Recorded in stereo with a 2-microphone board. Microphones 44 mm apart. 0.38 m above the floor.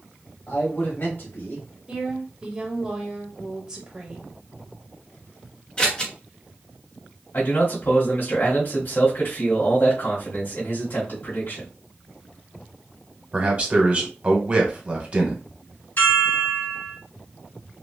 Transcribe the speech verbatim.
I would have meant to be. Here, the young lawyer ruled supreme. I do not suppose that Mister Adams himself could feel all that confidence in his attempted prediction. Perhaps there is a whiff left in it.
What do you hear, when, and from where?
0.5 s a man speaking: 45° left (ahead or behind), 1.7 m; by 1.7 s 60° left (ahead or behind), 1.6 m
1.9 s a woman speaking: 20° right (ahead or behind), 1.5 m
5.8 s scissors: 20° left (ahead or behind), 1.2 m
7.3 s a man speaking: 50° left (ahead or behind), 2 m
13.3 s a man speaking: 30° right (ahead or behind), 1.1 m
16.0 s a chime: 45° left (ahead or behind), 2.5 m